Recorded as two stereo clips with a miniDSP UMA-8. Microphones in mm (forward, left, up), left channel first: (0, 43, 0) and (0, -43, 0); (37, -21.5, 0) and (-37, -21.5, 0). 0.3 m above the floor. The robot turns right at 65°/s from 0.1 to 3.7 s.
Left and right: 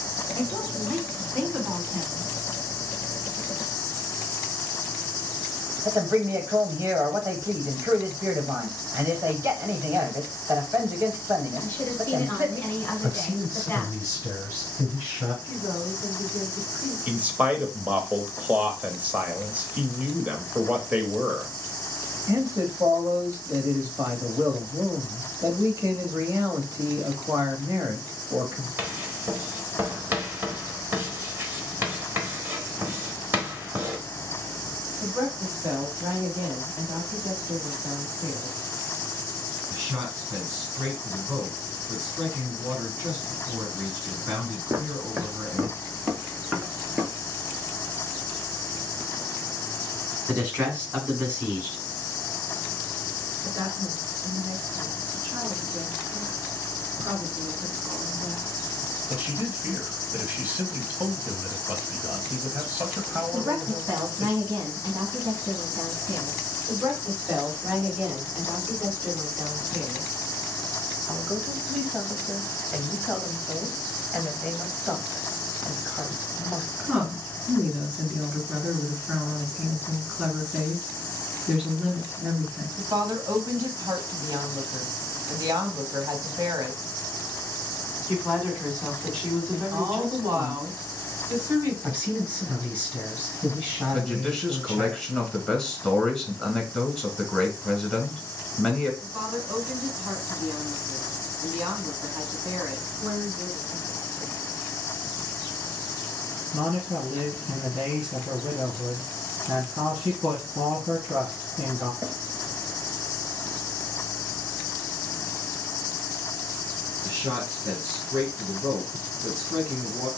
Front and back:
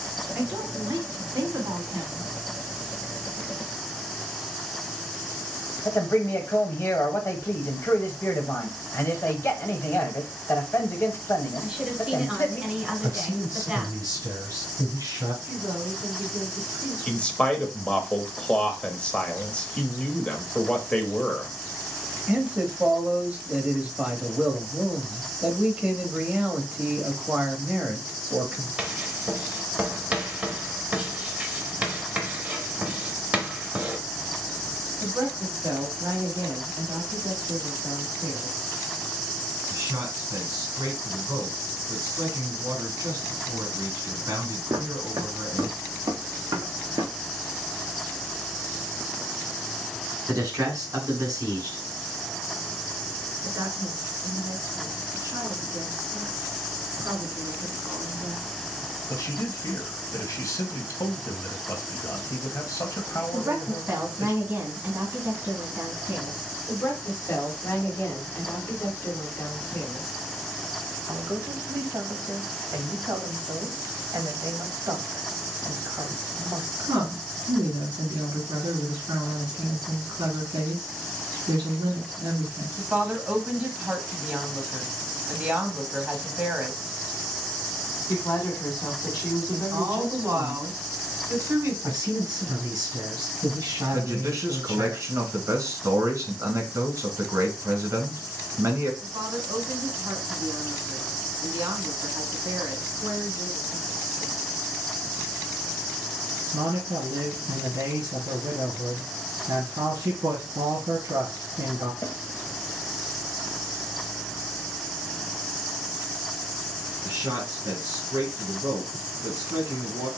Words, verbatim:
I don't like to think about him. Let them bring me a comb here or what they please and through this beard of mine. And if they get anything out of it that offends against cleanliness, I should have seen it on any other day. I've seen some of these stairs. They be shut. In spite of muffled cloth and silence, he knew them for what they were. Hence it follows that it is by the will of Lord that we can in reality acquire merit or compassion. The breakfast bell rang again, and Doctor Dexter was downstairs. The shot sped straight for the boat, but striking water just before it reached it, bounded clear over her head. The distress of the besieged. The darkness in the next room, the child began to cry, probably with his falling death. But she did fear that if she simply told him that it must be done, he would have such a power. The breakfast bell rang again, and Doctor Dexter was downstairs. The breakfast bell rang again, and Doctor Dexter was downstairs. I'll go to the police officer, and you tell them so, and that they must stop, and Carl must come. Rita, said the older brother with a frown on his handsome, clever face. There's a limit to everything. The father opened his heart to the onlooker, and the onlooker had to bear it. She flattered herself that she was a very all the while. I've seen in some of these stairs. A judicious collection of the best stories and anecdotes of the great president. Many of the father opened his heart to the onlooker, and the onlooker had to bear it. Where is it? Monica lived in the days of her widowhood, and how she put all her trust in God. The shot sped straight to the boat, but striking the water.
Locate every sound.
0.3 s a woman speaking: 135° left, 1.5 m; by 2.3 s 100° right, 1.5 m
5.8 s a man speaking: 45° right, 1.3 m
11.6 s a woman speaking: 115° left, 1.2 m
13.0 s a man speaking: 150° right, 3.5 m
15.4 s a woman speaking: 140° right, 2 m
17.1 s a man speaking: 55° right, 0.9 m
22.3 s a man speaking: 115° right, 1.1 m
28.8 s writing: 125° right, 1.1 m
35.0 s a woman speaking: 145° right, 1.6 m
39.7 s a man speaking: 145° right, 4 m
44.7 s footsteps: 150° right, 1.7 m; by 47.1 s 170° right, 3 m
50.3 s a man speaking: 150° right, 2.5 m
53.4 s a woman speaking: 140° right, 3 m
59.1 s a man speaking: 30° right, 1.4 m
63.3 s a woman speaking: 120° right, 1.9 m
66.7 s a woman speaking: 10° right, 1.6 m
71.1 s a woman speaking: 170° right, 1.7 m
76.8 s a woman speaking: 165° right, 3.5 m
82.8 s a woman speaking: 110° right, 1.6 m
88.1 s a woman speaking: straight ahead, 1.8 m
89.5 s a woman speaking: 140° right, 2 m
91.8 s a man speaking: 155° right, 3 m
93.9 s a man speaking: 175° left, 1.6 m
99.0 s a woman speaking: 160° right, 3 m
103.0 s a woman speaking: 140° right, 3 m
106.5 s a man speaking: 170° right, 3 m
112.0 s a snare drum: 40° right, 1.1 m
117.0 s a man speaking: 145° right, 3 m